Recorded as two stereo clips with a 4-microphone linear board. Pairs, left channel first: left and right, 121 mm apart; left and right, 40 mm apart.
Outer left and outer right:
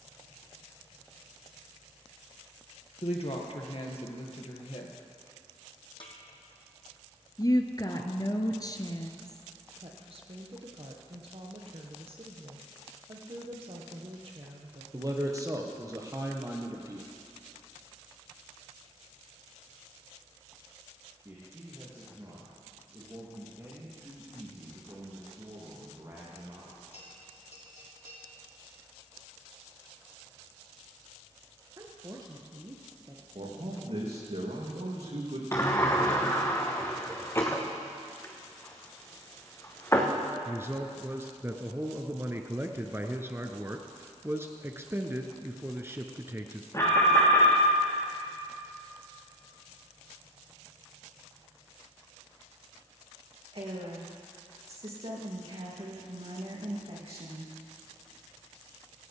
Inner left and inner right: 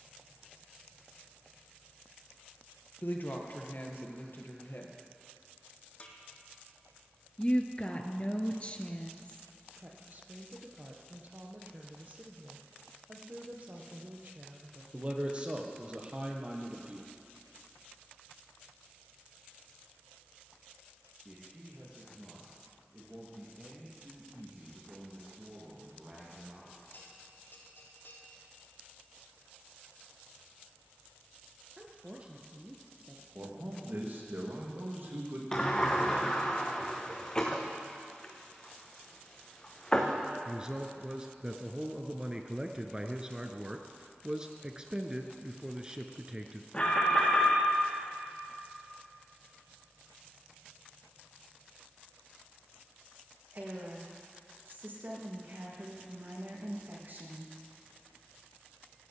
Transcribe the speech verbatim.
Julie dropped her hands and lifted her head. You've got no chance. Cut straight to the cut, and Tom returned to the sitting room and threw himself into a chair. The letter itself was a high-minded appeal. If he lets us not, it won't be any too easy to go in the storeroom and drag him out. Unfortunately, for all this, there are those who could... The result was that the whole of the money collected by his hard work was expended before the ship could take its... Error. Cystic and catheter minor infection.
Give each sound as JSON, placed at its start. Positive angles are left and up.
{"t": 3.0, "sound": "a woman speaking", "side_deg": 55, "distance_m": 2.5}
{"t": 6.0, "sound": "a snare drum", "side_deg": 45, "distance_m": 2.0}
{"t": 7.4, "sound": "a woman speaking", "side_deg": 30, "distance_m": 1.4}
{"t": 9.8, "sound": "a woman speaking", "side_deg": -50, "distance_m": 2.5}
{"t": 14.9, "sound": "a man speaking", "side_deg": -30, "distance_m": 2.5}
{"t": 21.2, "sound": "a man speaking", "side_deg": -25, "distance_m": 4.5}
{"t": 26.9, "sound": "a bell", "side_deg": 65, "distance_m": 5.0}
{"t": 31.8, "sound": "a woman speaking", "side_deg": -35, "distance_m": 2.0}
{"t": 33.4, "sound": "a man speaking", "side_deg": -60, "distance_m": 4.5}
{"t": 35.5, "sound": "a sliding door", "side_deg": 20, "distance_m": 2.5}
{"t": 40.5, "sound": "a man speaking", "side_deg": -20, "distance_m": 1.1}
{"t": 46.7, "sound": "an alarm", "side_deg": 25, "distance_m": 5.5}
{"t": 53.5, "sound": "a woman speaking", "side_deg": -60, "distance_m": 4.5}